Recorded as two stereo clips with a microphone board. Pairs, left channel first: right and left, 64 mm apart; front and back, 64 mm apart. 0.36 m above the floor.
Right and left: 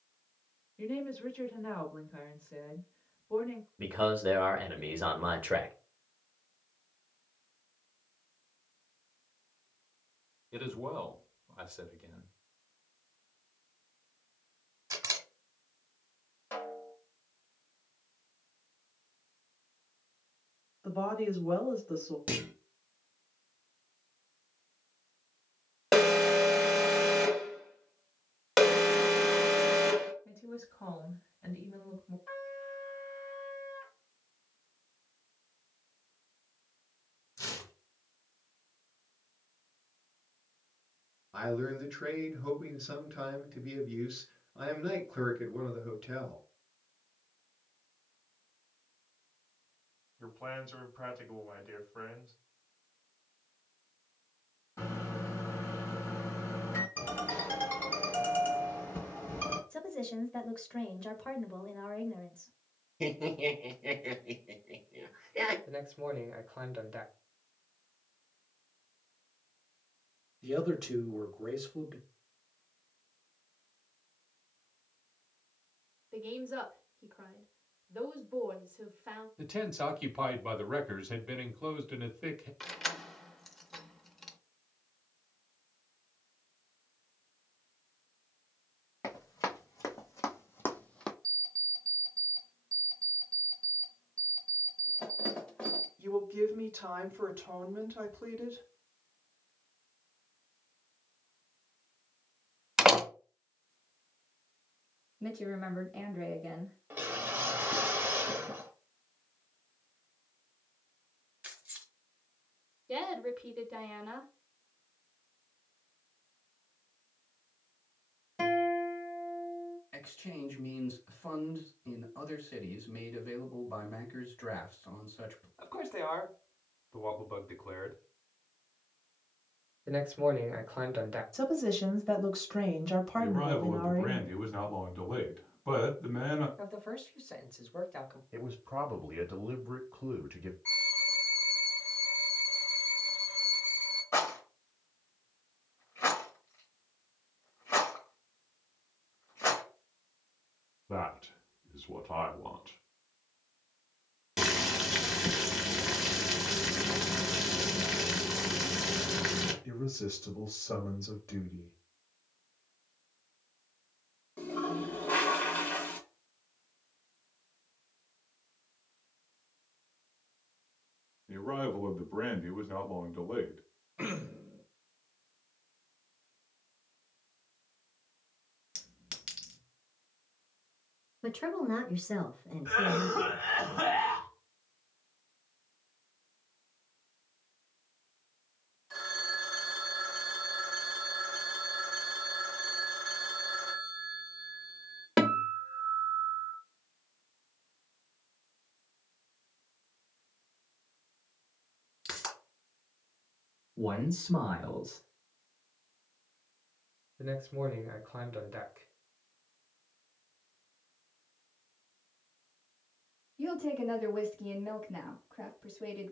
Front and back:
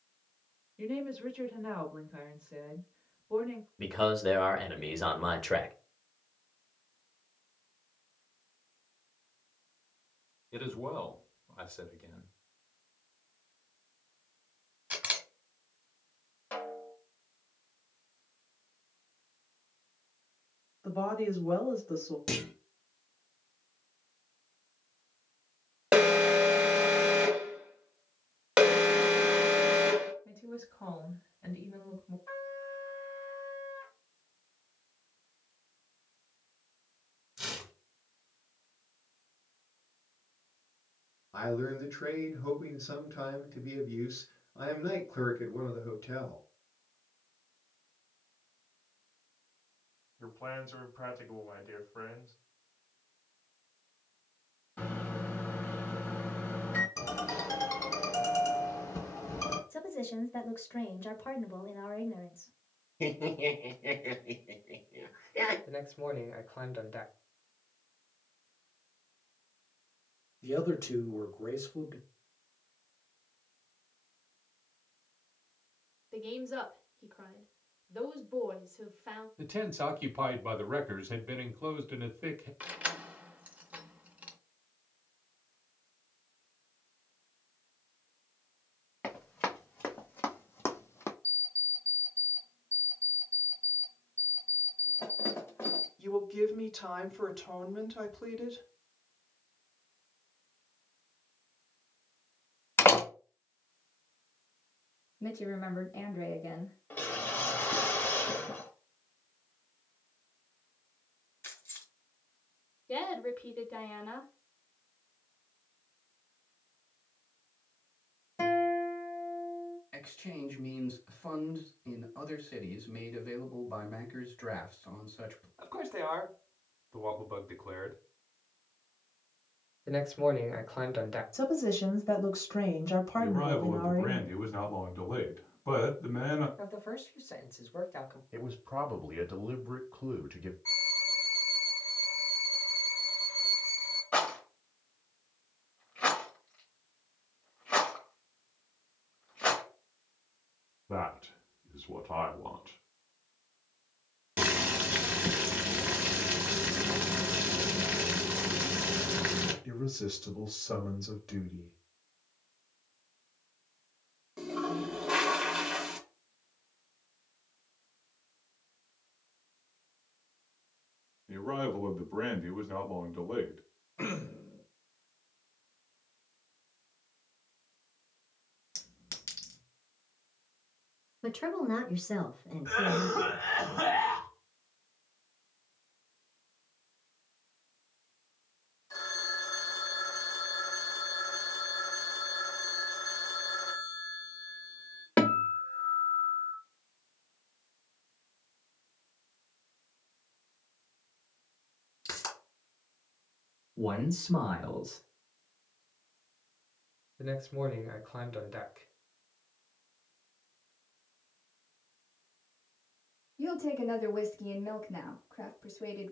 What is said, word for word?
Your name is Richard Hanau, Blinkiron said. Born in... Because there are enemies on my track. It is well, I said again. The body as well as the soul. It was calm and even looked more... I learned the trade, hoping sometime to be of use. I am night clerk at one of the hotel. Your plans are impractical, my dear friend. Suppositions that look strange are pardonable in our ignorance. The next morning, I climbed on deck. The other two were graceful... The game's up, he cried. Those boys have found... The tents occupied by the wreckers had been enclosed in a thick... You will give me time for atonement, I pleaded. Mitty remembered Andre again. Dead, repeated Diana. Exchange means funds in other cities made available by Macker's drafts on such... Of course they are, the Wobblebug declared. The next morning, I climbed on deck. Suppositions that look strange are pardonable in our... The arrival of the brandy was not long delayed, but the man... Of the first few sentences worked out... Com it was probably a deliberate clue to give... That is what I want. Irresistible summons of duty. The arrival of the brandy was not long delayed. But trouble not yourself and fear nothing. One smiles. The next morning, I climbed on deck. You'll take another whiskey and milk now, Kraft persuaded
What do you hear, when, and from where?
0.8 s a woman speaking: 125° right, 0.9 m
3.8 s a man speaking: 90° left, 0.8 m
10.5 s a man speaking: 35° left, 0.9 m
14.9 s a camera shutter: 115° left, 0.8 m
16.5 s a snare drum: 55° right, 1.0 m
20.8 s a woman speaking: 40° right, 1.5 m
22.3 s a clunk: 75° left, 0.7 m
25.9 s an alarm: 165° right, 1.6 m
30.2 s a woman speaking: 50° right, 1.9 m
32.3 s a trumpet: 15° right, 1.8 m
37.4 s tearing paper: 95° right, 0.9 m
41.3 s a man speaking: 5° left, 1.9 m
50.2 s a man speaking: 10° right, 1.7 m
54.8 s a microwave: 60° right, 1.6 m
57.0 s a ringtone: 30° right, 1.9 m
59.7 s a woman speaking: 25° right, 1.0 m
63.0 s laughter: 10° left, 1.0 m
65.7 s a man speaking: 25° left, 0.9 m
70.4 s a man speaking: 5° right, 1.5 m
76.1 s a woman speaking: 115° left, 0.8 m
79.4 s a man speaking: 165° left, 1.0 m
82.6 s keys jangling: 165° right, 0.6 m
89.0 s running footsteps: 65° right, 1.4 m; by 91.1 s 5° right, 0.5 m
91.2 s an alarm clock: 25° right, 0.9 m
96.0 s a woman speaking: 95° left, 1.0 m
102.8 s a door slam: 10° left, 0.6 m
105.2 s a woman speaking: 5° right, 1.5 m
106.9 s a whoosh: 45° left, 0.8 m
111.4 s keys jangling: 30° left, 1.0 m
112.9 s a woman speaking: 20° left, 0.8 m
118.4 s a guitar: 10° right, 1.7 m
119.9 s a man speaking: 55° right, 2.0 m
125.6 s a man speaking: 150° right, 1.1 m
129.9 s a man speaking: 100° left, 0.8 m
131.3 s a woman speaking: 10° right, 1.6 m
133.2 s a man speaking: 10° right, 2 m
136.6 s a man speaking: 25° right, 1.1 m
138.3 s a man speaking: 135° left, 1.1 m
140.7 s a violin: 25° right, 1.8 m
144.1 s a rattle: 65° right, 0.9 m
150.9 s a man speaking: 150° right, 1.4 m
154.4 s boiling: 175° left, 0.8 m
159.6 s a man speaking: 95° right, 1.1 m
164.4 s a toilet flushing: 110° right, 0.6 m
171.3 s a man speaking: 100° right, 1.0 m
174.0 s throat clearing: 30° left, 0.7 m
178.8 s a clink: 15° left, 1.3 m
181.2 s a woman speaking: 65° right, 0.8 m
182.7 s a cough: 45° right, 2.5 m
188.9 s a phone ringing: 5° right, 1.6 m
195.2 s a guitar: 5° right, 1.1 m
202.1 s a pop: 5° left, 1.7 m
203.8 s a man speaking: 80° right, 1.5 m
207.2 s a man speaking: 95° left, 1.3 m
213.4 s a woman speaking: 20° right, 2 m